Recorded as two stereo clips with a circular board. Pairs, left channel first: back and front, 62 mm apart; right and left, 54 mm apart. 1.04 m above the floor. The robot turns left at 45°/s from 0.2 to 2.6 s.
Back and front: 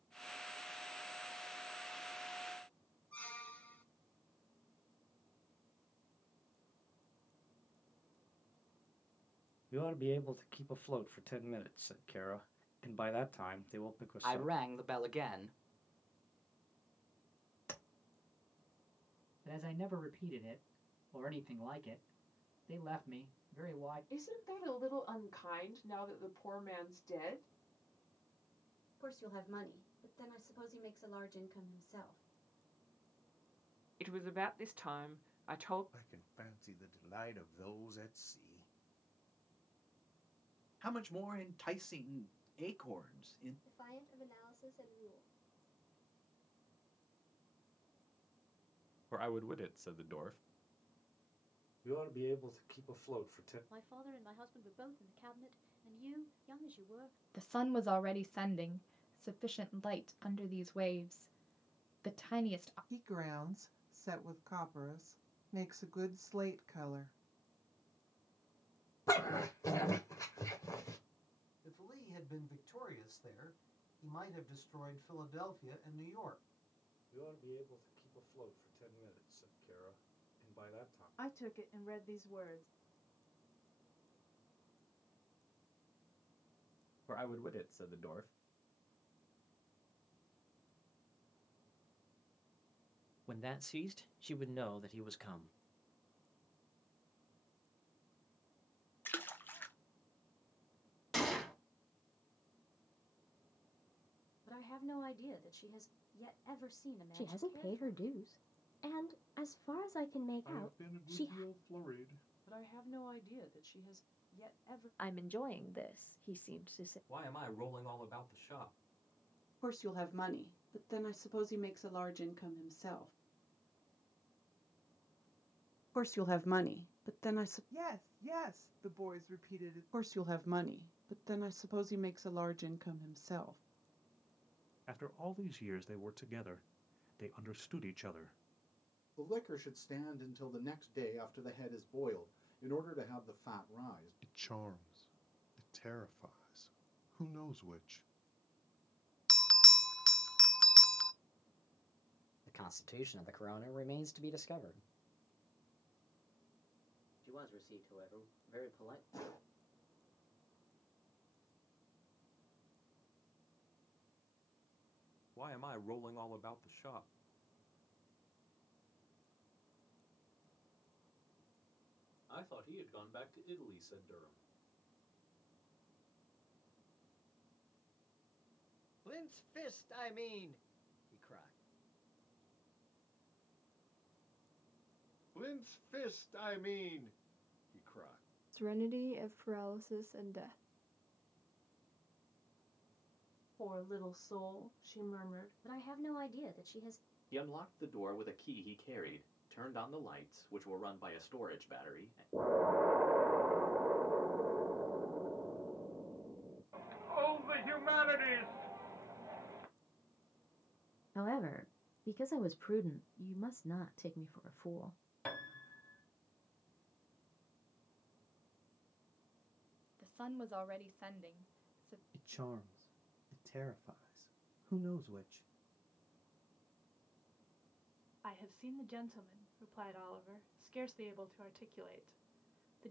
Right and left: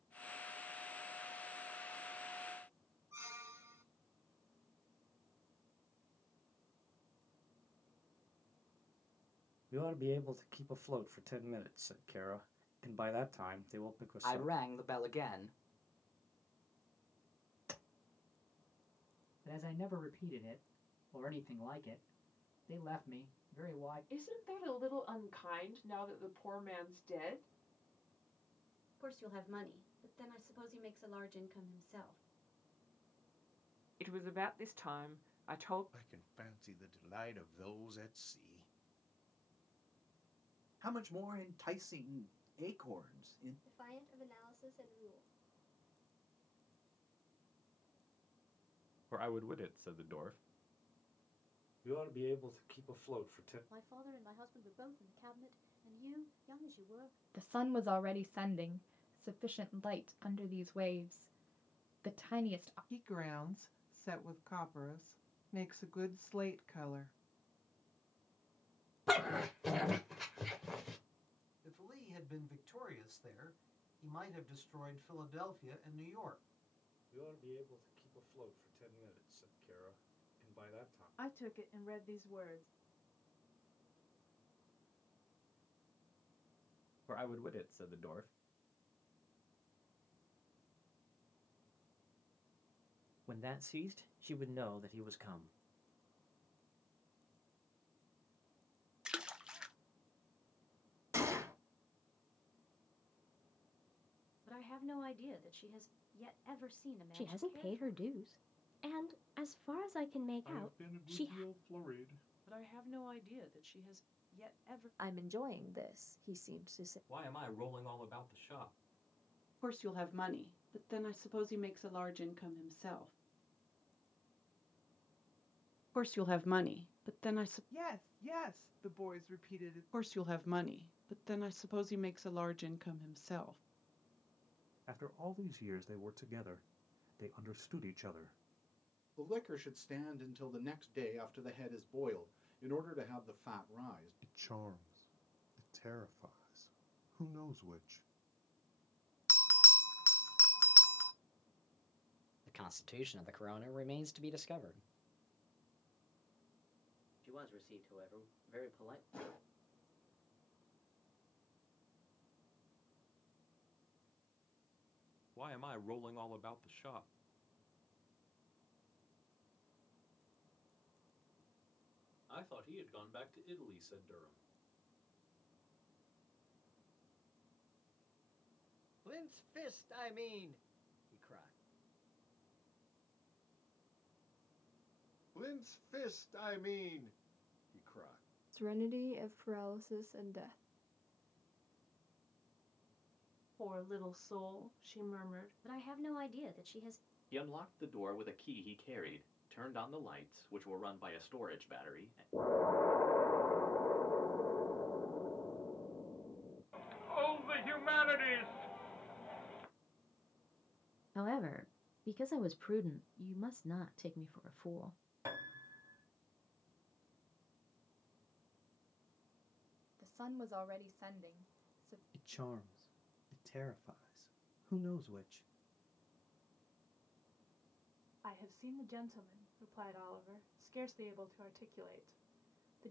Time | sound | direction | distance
3.1 | a squeak | 115° left | 0.9 m
9.7 | a man speaking | 115° left | 0.9 m
14.2 | a man speaking | 80° right | 1.0 m
17.7 | tapping | 130° left | 1.4 m
19.4 | a man speaking | 75° right | 1.3 m
24.1 | a woman speaking | 155° right | 2 m
29.0 | a woman speaking | 175° right | 2.5 m
34.0 | a woman speaking | 55° left | 0.8 m
35.9 | a man speaking | 170° right | 0.9 m
40.8 | a man speaking | 95° left | 1.3 m
43.6 | a woman speaking | 175° right | 2.5 m
49.1 | a man speaking | 85° left | 0.6 m
51.8 | a man speaking | 140° right | 2 m
53.7 | a woman speaking | 65° left | 1.1 m
57.3 | a woman speaking | 105° left | 0.6 m
62.9 | a woman speaking | 30° right | 0.7 m
69.1 | a dog barking | 175° left | 1.1 m
71.6 | a man speaking | 175° left | 2.5 m
77.1 | a man speaking | 175° left | 2.5 m
81.2 | a woman speaking | 135° right | 1.3 m
87.1 | a man speaking | 140° right | 0.8 m
93.3 | a man speaking | 95° left | 0.7 m
99.0 | a splash | 155° left | 0.5 m
101.1 | a gunshot | 90° left | 1.4 m
104.5 | a woman speaking | 160° right | 1.5 m
107.1 | a woman speaking | 170° left | 0.5 m
110.5 | a man speaking | 165° right | 1.6 m
112.5 | a woman speaking | 175° left | 1.2 m
115.0 | a woman speaking | 115° left | 0.7 m
117.1 | a man speaking | 140° right | 2.5 m
119.6 | a woman speaking | 155° right | 1.8 m
126.0 | a woman speaking | 150° right | 0.6 m
127.7 | a woman speaking | 25° right | 0.6 m
129.9 | a woman speaking | straight ahead | 0.6 m
134.9 | a man speaking | 90° left | 0.6 m
139.2 | a man speaking | 165° left | 1.5 m
144.2 | a man speaking | 95° left | 0.6 m
149.3 | a bell | 105° right | 0.5 m
152.5 | a man speaking | 175° left | 0.9 m
157.2 | a man speaking | 170° right | 1.9 m
159.1 | a whoosh | 160° right | 1.8 m
165.4 | a man speaking | 155° right | 0.6 m
172.3 | a man speaking | 170° right | 2 m
179.1 | a man speaking | 130° left | 0.7 m
185.3 | a man speaking | 120° right | 1.0 m
188.5 | a woman speaking | 50° left | 0.6 m
193.6 | a woman speaking | 175° right | 1.3 m
195.6 | a woman speaking | straight behind | 1.0 m
197.3 | a man speaking | 155° right | 1.8 m
202.3 | an explosion | 75° right | 1.1 m
206.7 | a shout | 20° right | 1.6 m
211.2 | a woman speaking | 150° right | 0.6 m
215.2 | a piano | 105° left | 1.8 m
220.0 | a woman speaking | 70° left | 0.8 m
222.1 | a man speaking | 10° right | 0.6 m
228.2 | a woman speaking | 75° left | 1.3 m